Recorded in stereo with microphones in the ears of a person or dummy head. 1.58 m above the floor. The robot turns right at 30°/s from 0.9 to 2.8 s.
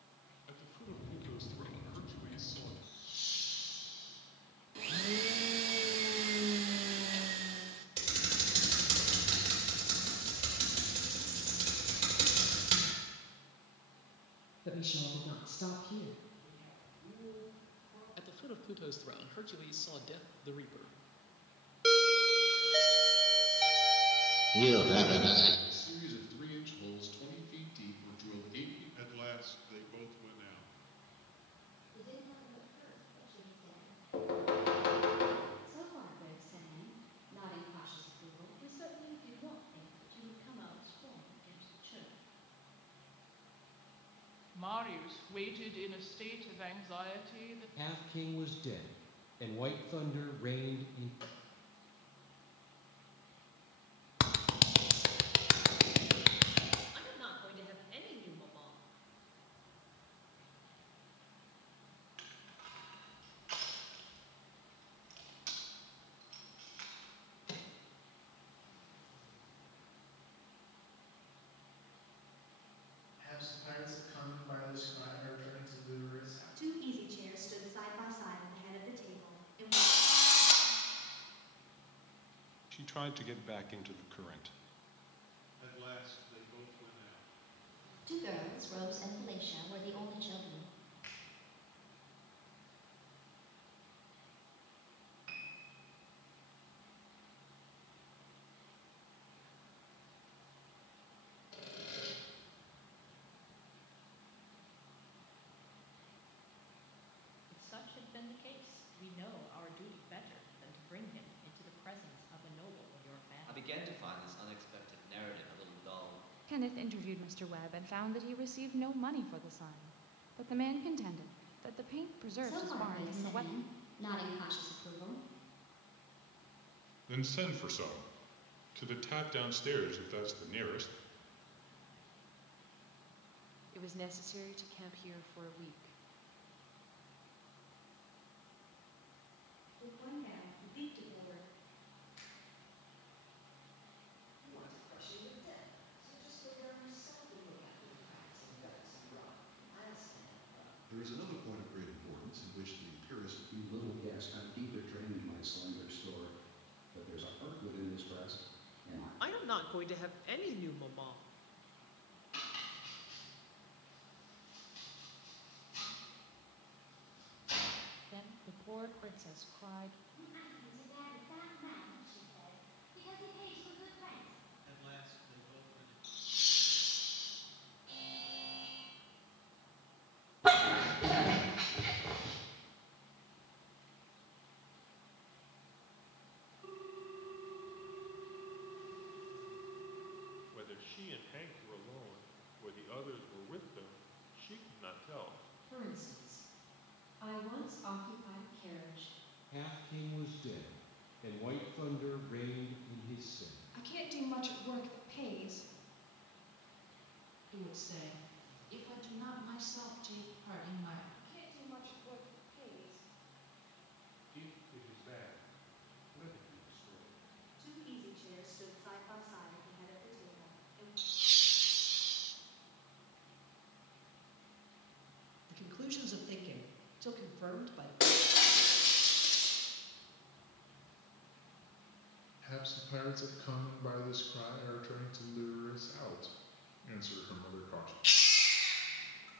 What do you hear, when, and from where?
0.5 s a man speaking: 55° left, 1.4 m; by 2.7 s 110° left, 1.4 m
2.8 s laughter: 55° left (ahead or behind), 5 m
4.8 s a blender: 35° right (ahead or behind), 0.5 m
8.0 s typing on a keyboard: 40° right (ahead or behind), 3 m
14.7 s a woman speaking: 55° left (ahead or behind), 1.2 m
16.4 s a man speaking: 60° right (ahead or behind), 3.5 m
18.2 s a man speaking: 30° left (ahead or behind), 0.9 m
21.8 s a doorbell: centre (ahead or behind), 0.6 m
25.7 s a man speaking: 60° left (ahead or behind), 2 m
28.9 s a man speaking: 55° right (ahead or behind), 1.0 m
31.9 s a woman speaking: 45° left (ahead or behind), 6.5 m
34.1 s knocking: 60° left (ahead or behind), 1.6 m
35.7 s a woman speaking: 15° right (ahead or behind), 3 m
38.6 s a woman speaking: 10° left (ahead or behind), 3 m
44.5 s a woman speaking: centre (ahead or behind), 1.1 m
47.8 s a man speaking: 20° left (ahead or behind), 0.7 m
51.2 s a gunshot: 25° left (ahead or behind), 0.9 m
54.2 s a clap: 55° left (ahead or behind), 0.5 m
56.9 s a woman speaking: 5° right (ahead or behind), 1.8 m
62.2 s crushing: 40° right (ahead or behind), 1.4 m
67.5 s a microwave: 75° left (ahead or behind), 1.3 m
73.2 s a man speaking: 55° left (ahead or behind), 5 m
76.6 s a woman speaking: 60° right (ahead or behind), 4.5 m
79.7 s a drill: 40° left (ahead or behind), 1.4 m
82.7 s a man speaking: centre (ahead or behind), 0.7 m
85.6 s a man speaking: 30° right (ahead or behind), 3.5 m
88.1 s a woman speaking: 15° right (ahead or behind), 3 m
91.0 s a finger snap: 15° left (ahead or behind), 1.7 m
95.3 s a piano: 80° right, 1.6 m
101.5 s sawing: 85° left, 2.5 m
107.5 s a woman speaking: 15° left (ahead or behind), 1.1 m
113.5 s a man speaking: 35° right (ahead or behind), 1.8 m
116.5 s a woman speaking: 50° right (ahead or behind), 0.5 m
122.4 s a woman speaking: 25° left (ahead or behind), 1.6 m
127.1 s a man speaking: 45° right (ahead or behind), 1.1 m
133.7 s a woman speaking: 20° right (ahead or behind), 0.5 m
139.8 s a woman speaking: 65° left (ahead or behind), 6.5 m
142.2 s a finger snap: 40° left (ahead or behind), 4.5 m
144.4 s a man speaking: 45° left (ahead or behind), 5 m
150.9 s a man speaking: 80° right, 4.5 m
153.5 s a man speaking: 50° right (ahead or behind), 2.5 m
159.2 s a woman speaking: 70° left (ahead or behind), 0.6 m
162.3 s chopping: 50° left (ahead or behind), 4 m
168.1 s a woman speaking: 20° right (ahead or behind), 0.6 m
170.1 s a woman speaking: 15° left (ahead or behind), 4 m
174.6 s a man speaking: 75° right (ahead or behind), 3.5 m
176.0 s laughter: 80° left, 2 m
177.9 s a buzzer: 45° right (ahead or behind), 4.5 m
180.4 s a dog barking: 5° right (ahead or behind), 1.3 m
186.6 s a ringtone: 20° right (ahead or behind), 1.6 m
190.5 s a man speaking: 10° left (ahead or behind), 0.9 m
195.7 s a woman speaking: 5° left (ahead or behind), 3 m
199.5 s a man speaking: 50° left (ahead or behind), 1.0 m
203.7 s a woman speaking: 55° left (ahead or behind), 2 m
207.5 s a woman speaking: 75° right (ahead or behind), 5 m
211.1 s a woman speaking: 15° left (ahead or behind), 3 m
214.3 s a man speaking: 10° left (ahead or behind), 3.5 m
217.6 s a woman speaking: 5° right (ahead or behind), 4.5 m
221.0 s laughter: 45° right (ahead or behind), 0.8 m
225.5 s a man speaking: 85° right, 1.7 m
228.0 s breaking glass: 60° left (ahead or behind), 1.8 m
232.4 s a man speaking: 60° left (ahead or behind), 0.9 m
238.0 s a baby crying: 70° left (ahead or behind), 1.8 m